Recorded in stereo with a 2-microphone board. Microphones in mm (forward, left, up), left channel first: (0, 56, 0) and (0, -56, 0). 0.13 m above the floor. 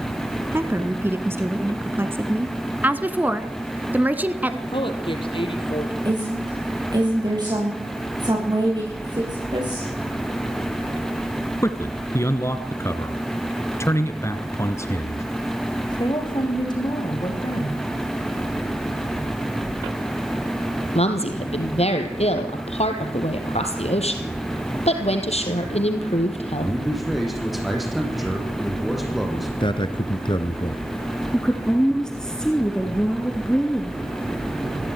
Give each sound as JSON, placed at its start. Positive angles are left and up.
{"t": 0.5, "sound": "a woman speaking", "side_deg": -20, "distance_m": 1.3}
{"t": 2.8, "sound": "a woman speaking", "side_deg": -15, "distance_m": 1.3}
{"t": 4.7, "sound": "a woman speaking", "side_deg": 50, "distance_m": 3.5}
{"t": 6.0, "sound": "a woman speaking", "side_deg": -35, "distance_m": 9.5}
{"t": 11.6, "sound": "a man speaking", "side_deg": 25, "distance_m": 1.7}
{"t": 15.9, "sound": "a woman speaking", "side_deg": 40, "distance_m": 6.0}
{"t": 20.9, "sound": "a woman speaking", "side_deg": 70, "distance_m": 3.5}
{"t": 26.6, "sound": "a man speaking", "side_deg": 0, "distance_m": 6.5}
{"t": 29.6, "sound": "a man speaking", "side_deg": 45, "distance_m": 1.8}
{"t": 31.3, "sound": "a woman speaking", "side_deg": 5, "distance_m": 2.0}